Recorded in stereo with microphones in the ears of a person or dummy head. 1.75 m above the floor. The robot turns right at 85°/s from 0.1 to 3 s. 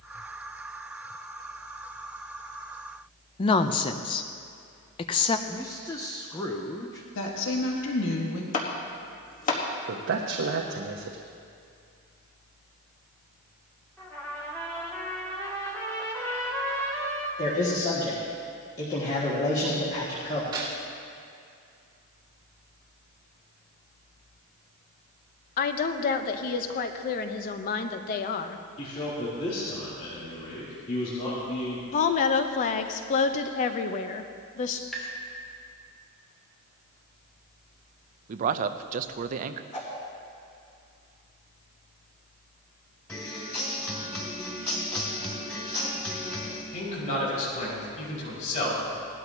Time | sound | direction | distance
3.4 | a woman speaking | 25° left (ahead or behind) | 0.6 m
5.5 | a man speaking | 15° left (ahead or behind) | 0.7 m
7.2 | a woman speaking | 70° left (ahead or behind) | 1.5 m
8.5 | chopping | 45° left (ahead or behind) | 1.3 m
9.9 | a man speaking | 65° right (ahead or behind) | 1.0 m
14.0 | a trumpet | 10° left (ahead or behind) | 2 m
17.4 | a man speaking | 35° left (ahead or behind) | 1.8 m
20.5 | keys jangling | 25° right (ahead or behind) | 3 m
25.6 | a woman speaking | 50° left (ahead or behind) | 0.8 m
28.8 | a man speaking | 35° left (ahead or behind) | 3 m
31.9 | a woman speaking | 40° left (ahead or behind) | 0.6 m
34.9 | tapping | centre (ahead or behind) | 3 m
38.3 | a man speaking | 45° right (ahead or behind) | 0.6 m
39.7 | a whoosh | 40° left (ahead or behind) | 3.5 m
43.1 | a guitar | 10° left (ahead or behind) | 3 m
46.7 | a man speaking | 40° left (ahead or behind) | 5 m